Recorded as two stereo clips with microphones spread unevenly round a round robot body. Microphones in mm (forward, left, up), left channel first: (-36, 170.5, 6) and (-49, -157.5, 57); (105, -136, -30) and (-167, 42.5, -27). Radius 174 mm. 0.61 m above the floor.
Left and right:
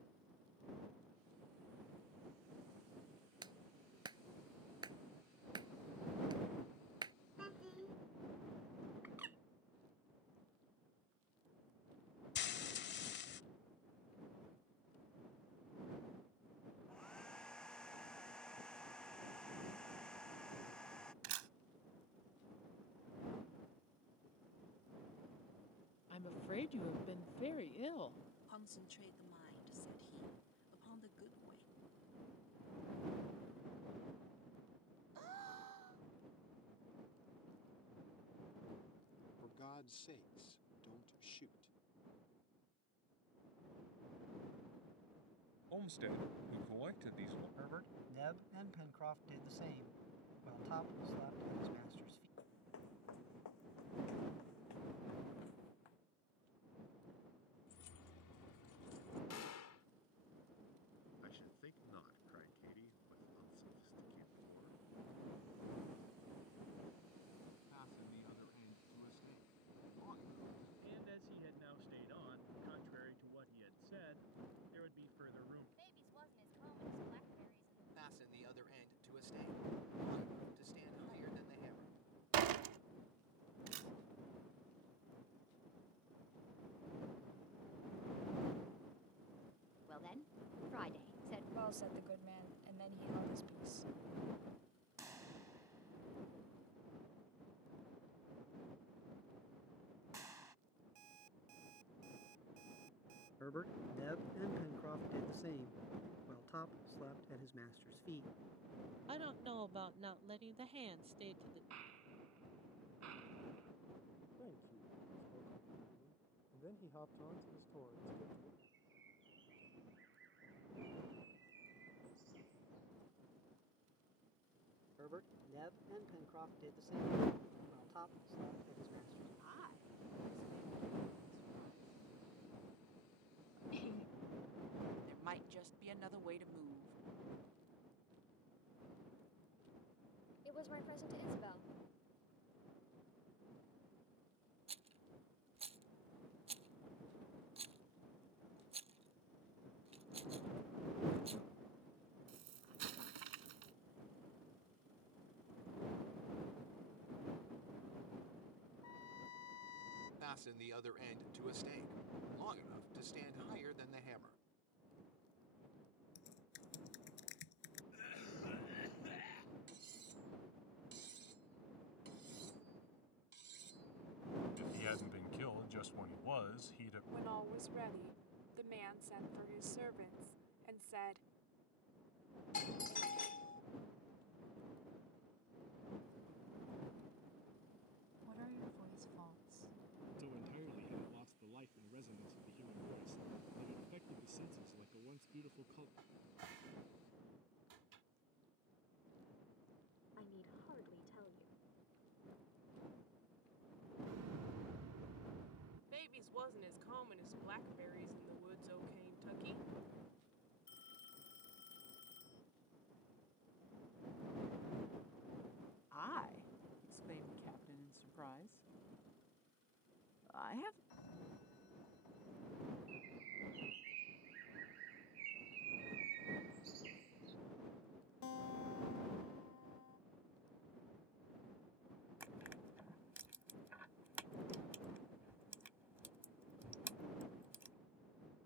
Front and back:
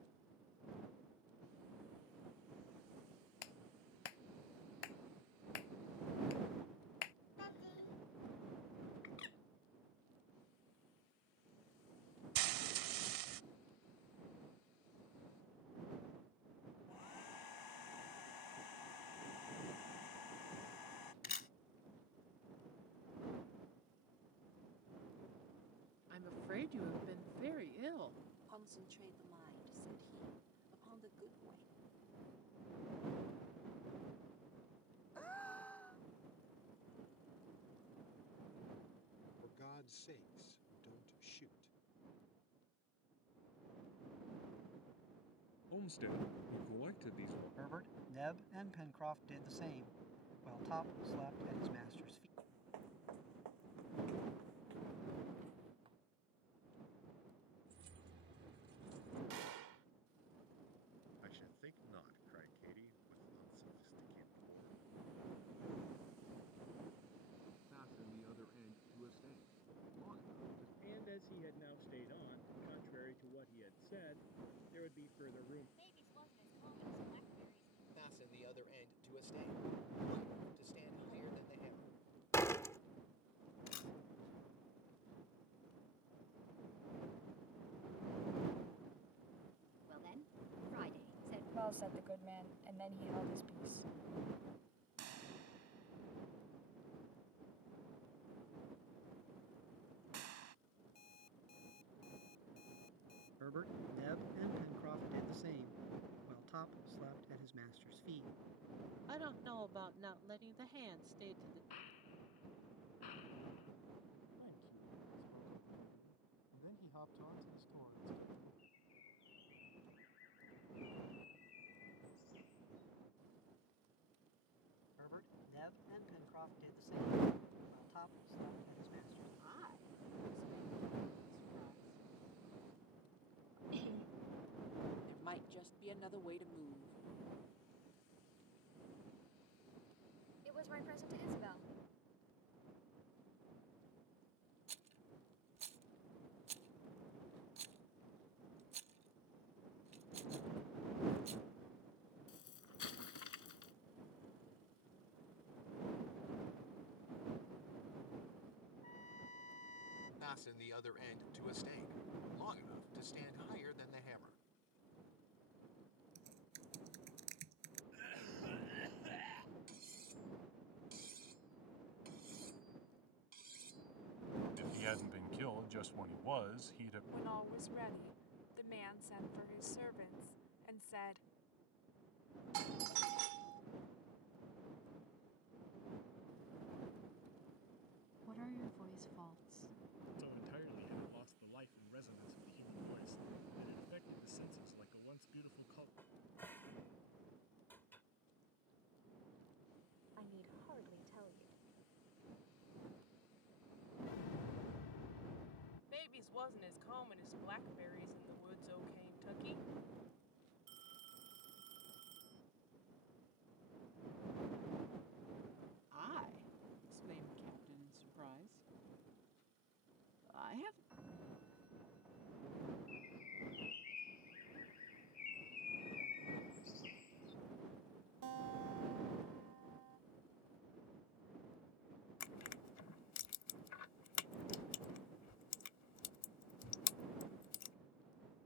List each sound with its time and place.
3.4 s a clap: 15° right
7.4 s a child speaking: 5° right
9.0 s a bird: 10° right
12.3 s frying: 150° left
16.9 s a hair dryer: straight ahead
21.2 s a camera shutter: 95° right
26.1 s a woman speaking: 120° left
28.5 s a woman speaking: 70° left
35.1 s a gasp: 120° right
39.4 s a man speaking: 25° left
45.7 s a man speaking: 75° right
47.6 s a man speaking: 125° right
52.4 s footsteps: 145° left; by 56.0 s 70° left
57.7 s keys jangling: 85° left
59.3 s a gunshot: 120° left
61.2 s a man speaking: 120° left
67.7 s a man speaking: 60° left
70.8 s a man speaking: 95° right
75.8 s a woman speaking: 105° right
78.0 s a man speaking: 100° right
82.3 s a door slam: 115° right
83.7 s a camera shutter: 70° right
89.9 s a woman speaking: 150° left
91.5 s a woman speaking: 130° right
95.0 s a pop: 170° right
101.0 s an alarm clock: 75° right
103.4 s a man speaking: 170° left
109.1 s a woman speaking: 160° right
111.7 s a gunshot: 45° right
114.4 s a man speaking: 5° left
118.6 s a bird: 35° right
125.0 s a man speaking: 10° right
129.4 s a woman speaking: 135° right
133.7 s laughter: 130° left
135.1 s a woman speaking: 105° right
140.4 s a woman speaking: 160° left
144.7 s a rattle: 165° right
152.3 s an explosion: 60° right
158.8 s a trumpet: 40° left
160.2 s a man speaking: 55° right
166.2 s typing on a keyboard: 100° left
167.9 s a cough: 120° left
169.7 s cutlery clinking: 150° right
174.6 s a man speaking: 120° left
177.1 s a woman speaking: 50° right
182.5 s a doorbell: 145° left
188.3 s a woman speaking: 120° right
190.2 s a man speaking: 25° right
196.0 s a cupboard door: 115° right
200.2 s a woman speaking: 135° left
204.0 s an explosion: 45° right
205.9 s a woman speaking: 40° right
210.7 s a phone ringing: 145° left
215.9 s a woman speaking: 125° left
220.9 s a sliding door: 60° left
222.9 s a bird: 70° right
228.2 s a guitar: 115° left
232.2 s crushing: 20° right